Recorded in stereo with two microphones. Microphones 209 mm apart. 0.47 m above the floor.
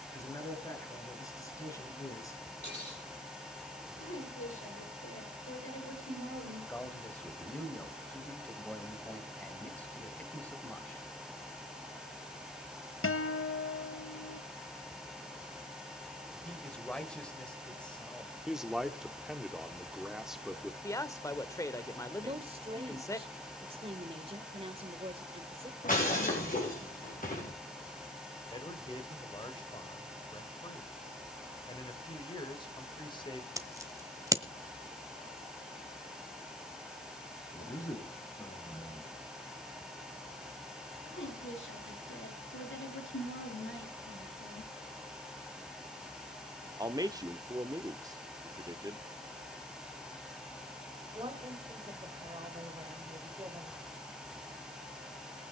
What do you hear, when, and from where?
0.1 s a man speaking: 15° left (ahead or behind), 5 m
2.6 s cutlery clinking: 35° left (ahead or behind), 10 m
4.0 s a woman speaking: 85° left, 6.5 m
6.7 s a man speaking: 5° left (ahead or behind), 2.5 m
13.0 s a guitar: 80° left, 0.6 m
16.4 s a man speaking: 5° left (ahead or behind), 2.5 m
18.5 s a man speaking: centre (ahead or behind), 1.1 m
20.8 s a man speaking: 15° left (ahead or behind), 1.2 m
22.2 s a woman speaking: 25° right (ahead or behind), 1.4 m
25.8 s breaking glass: 40° left (ahead or behind), 7.5 m
28.5 s a man speaking: 20° left (ahead or behind), 1.9 m
33.6 s scissors: 15° right (ahead or behind), 1.3 m
37.5 s a man speaking: 15° left (ahead or behind), 4.5 m
41.0 s a woman speaking: 65° left (ahead or behind), 8.5 m
46.8 s a man speaking: 20° right (ahead or behind), 0.8 m
51.1 s a woman speaking: 25° right (ahead or behind), 1.9 m